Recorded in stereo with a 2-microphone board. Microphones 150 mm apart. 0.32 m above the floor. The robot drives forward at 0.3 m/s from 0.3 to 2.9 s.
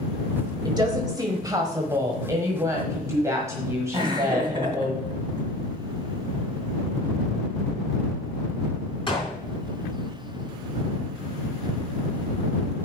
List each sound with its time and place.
0.7 s a woman speaking: 30° right (ahead or behind), 1.1 m; by 4.9 s 20° right (ahead or behind), 1.5 m
3.9 s laughter: 30° right (ahead or behind), 2.5 m
9.1 s a gunshot: 35° left (ahead or behind), 2.5 m